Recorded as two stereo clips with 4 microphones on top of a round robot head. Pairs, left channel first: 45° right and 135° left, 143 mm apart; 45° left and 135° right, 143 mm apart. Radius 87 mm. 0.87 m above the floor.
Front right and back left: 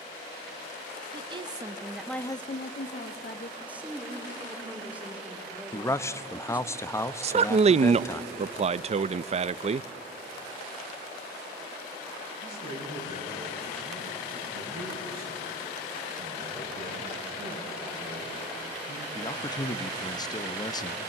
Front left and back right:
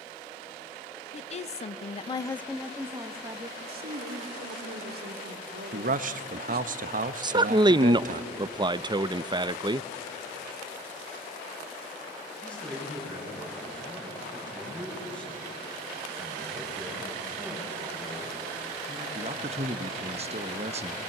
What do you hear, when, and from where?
1.1 s a woman speaking: 85° left, 1.2 m; by 3.5 s 75° right, 1.3 m
3.6 s a woman speaking: 145° right, 2 m
5.7 s a man speaking: 115° right, 0.8 m
7.2 s a man speaking: 170° left, 0.5 m
12.4 s a man speaking: 125° left, 6.5 m
19.1 s a man speaking: 100° right, 0.9 m